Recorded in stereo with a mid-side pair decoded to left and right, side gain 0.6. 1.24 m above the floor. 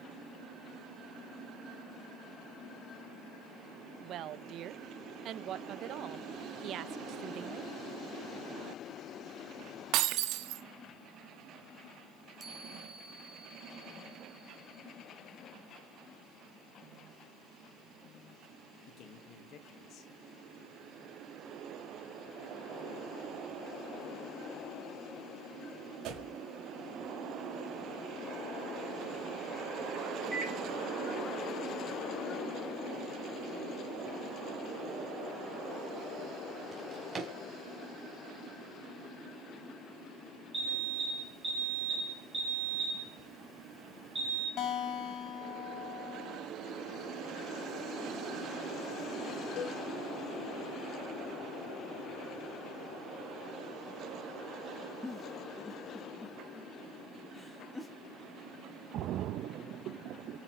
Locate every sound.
4.0 s a woman speaking: 55° right, 1.1 m
9.9 s breaking glass: 65° right, 1.4 m
12.4 s a chime: 20° right, 6.5 m
18.9 s a man speaking: 60° left, 2 m
26.0 s a door slam: 60° right, 5 m
30.3 s a microwave: 5° right, 3.5 m
36.7 s a drawer: 25° right, 4.5 m
40.5 s an alarm: 20° right, 6.5 m
44.6 s a guitar: 60° left, 6 m
49.6 s a cowbell: 65° left, 2 m
55.0 s a giggle: 20° left, 3 m
58.9 s a splash: 60° right, 0.9 m